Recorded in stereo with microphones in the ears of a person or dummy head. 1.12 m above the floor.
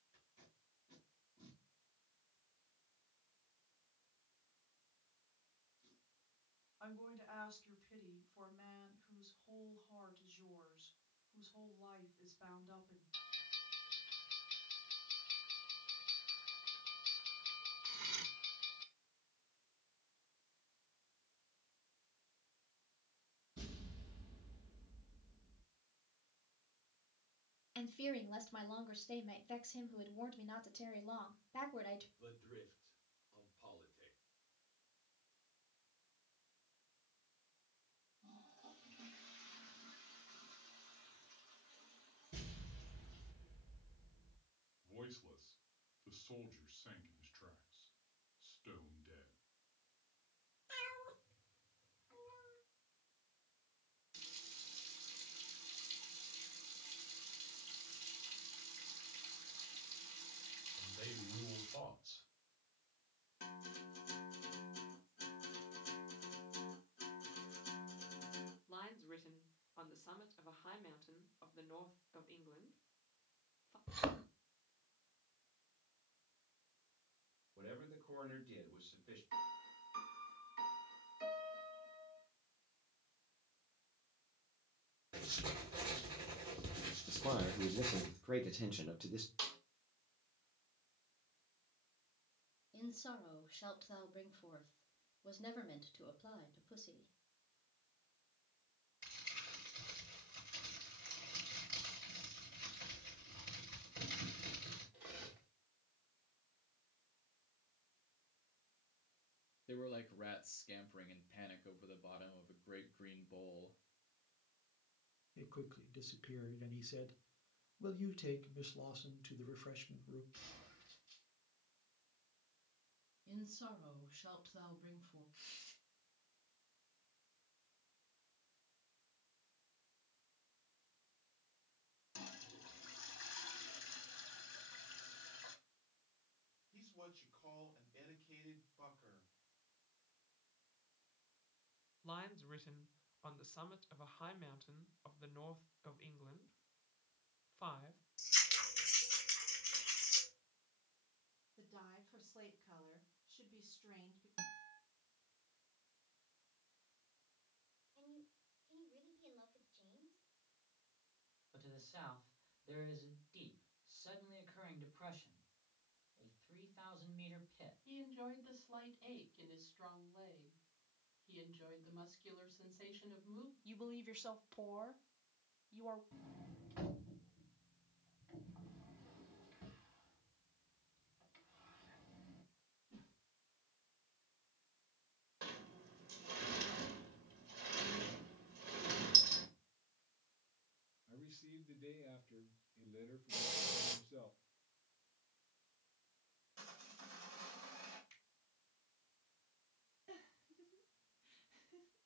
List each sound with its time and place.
0.1 s tape being pulled: 40° right (ahead or behind), 3.5 m
6.8 s a woman speaking: centre (ahead or behind), 3.5 m
13.1 s a bell: 20° left (ahead or behind), 0.7 m
17.8 s cutlery clinking: 50° right (ahead or behind), 0.7 m
23.6 s an explosion: 45° right (ahead or behind), 3.5 m
27.8 s a woman speaking: 25° left (ahead or behind), 1.2 m
32.2 s a man speaking: 15° right (ahead or behind), 3.5 m
38.2 s a toilet flushing: 30° right (ahead or behind), 3.5 m
42.3 s an explosion: 45° right (ahead or behind), 3.5 m
44.8 s a man speaking: centre (ahead or behind), 2.5 m
50.7 s a cat meowing: 10° left (ahead or behind), 1.2 m
54.1 s a running tap: 35° right (ahead or behind), 0.8 m
60.8 s a man speaking: 10° right (ahead or behind), 4.5 m
63.4 s a guitar: 40° left (ahead or behind), 1.2 m
68.7 s a woman speaking: 15° left (ahead or behind), 1.6 m
73.9 s a thud: 5° right (ahead or behind), 0.8 m
77.6 s a man speaking: 25° right (ahead or behind), 2.5 m
79.3 s a piano: 50° right (ahead or behind), 1.5 m
85.1 s writing: 20° right (ahead or behind), 1.4 m
87.1 s a man speaking: 5° right (ahead or behind), 0.7 m
89.4 s a snare drum: 15° right (ahead or behind), 4.5 m
92.7 s a woman speaking: 15° left (ahead or behind), 1.4 m
99.0 s crumpling: 25° right (ahead or behind), 4 m
104.9 s cutlery clinking: 10° right (ahead or behind), 1.7 m
109.7 s a man speaking: 40° left (ahead or behind), 0.6 m
115.4 s a man speaking: 65° left (ahead or behind), 1.1 m
120.3 s a gunshot: 25° right (ahead or behind), 3 m
123.3 s a woman speaking: 45° right (ahead or behind), 2 m
125.3 s tearing paper: 50° left (ahead or behind), 2 m
132.2 s a toilet flushing: 60° left (ahead or behind), 0.8 m
136.7 s a man speaking: 20° right (ahead or behind), 3 m
142.0 s a woman speaking: centre (ahead or behind), 0.7 m
148.2 s scissors: 55° left (ahead or behind), 1.6 m
151.6 s a woman speaking: 20° right (ahead or behind), 1.4 m
154.4 s a guitar: 60° right (ahead or behind), 0.6 m
157.9 s a woman speaking: 20° right (ahead or behind), 4 m
161.5 s a man speaking: 15° right (ahead or behind), 4 m
167.8 s a woman speaking: 30° right (ahead or behind), 4 m
173.7 s a woman speaking: 5° right (ahead or behind), 0.8 m
176.1 s a sliding door: 10° right (ahead or behind), 1.4 m
182.9 s a whoosh: 10° right (ahead or behind), 4 m
185.4 s a sliding door: 50° right (ahead or behind), 0.9 m
191.1 s a man speaking: 45° right (ahead or behind), 2.5 m
193.3 s a hiss: 45° right (ahead or behind), 3.5 m
196.6 s sawing: 35° right (ahead or behind), 1.8 m
198.1 s a finger snap: 15° right (ahead or behind), 4.5 m
200.1 s a giggle: 50° right (ahead or behind), 2.5 m